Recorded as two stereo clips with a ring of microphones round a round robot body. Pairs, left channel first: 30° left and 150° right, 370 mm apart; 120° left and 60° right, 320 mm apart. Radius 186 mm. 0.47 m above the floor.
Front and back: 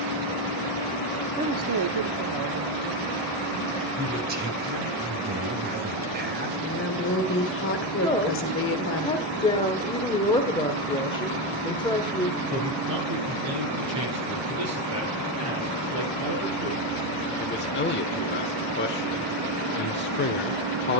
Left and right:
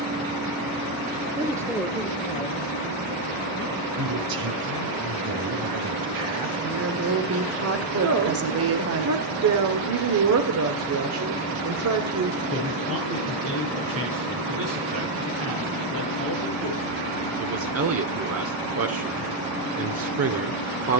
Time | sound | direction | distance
1.4 | a woman speaking | 95° right | 0.7 m
4.0 | a man speaking | 85° right | 3 m
6.6 | a woman speaking | 25° right | 2.5 m
8.0 | a woman speaking | 45° right | 1.5 m
12.5 | a man speaking | 100° right | 7.5 m
17.4 | a man speaking | 25° right | 1.1 m